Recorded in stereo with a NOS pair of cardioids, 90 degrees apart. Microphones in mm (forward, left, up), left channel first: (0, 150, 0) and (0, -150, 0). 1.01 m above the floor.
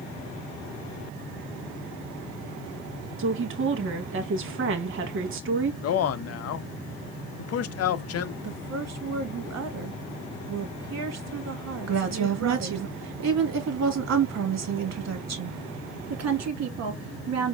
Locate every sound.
3.2 s a woman speaking: 45° right, 0.9 m
5.8 s a man speaking: 55° left, 0.6 m
8.4 s a woman speaking: 60° right, 1.4 m
11.9 s a woman speaking: 60° right, 1.4 m
16.1 s a woman speaking: 60° right, 1.5 m